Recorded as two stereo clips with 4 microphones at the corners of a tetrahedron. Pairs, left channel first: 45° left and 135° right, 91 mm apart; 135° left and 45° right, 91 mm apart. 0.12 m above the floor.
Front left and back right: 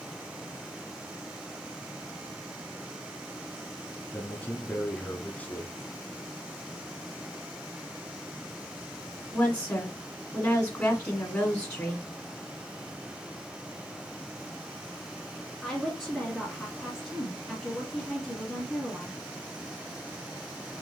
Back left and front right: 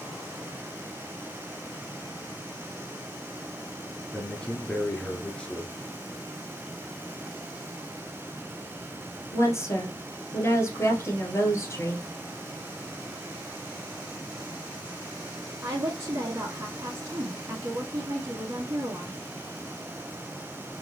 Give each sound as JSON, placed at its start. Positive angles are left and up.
{"t": 4.1, "sound": "a man speaking", "azimuth_deg": 80, "distance_m": 1.1}
{"t": 9.3, "sound": "a woman speaking", "azimuth_deg": 115, "distance_m": 1.7}
{"t": 15.6, "sound": "a woman speaking", "azimuth_deg": -50, "distance_m": 1.4}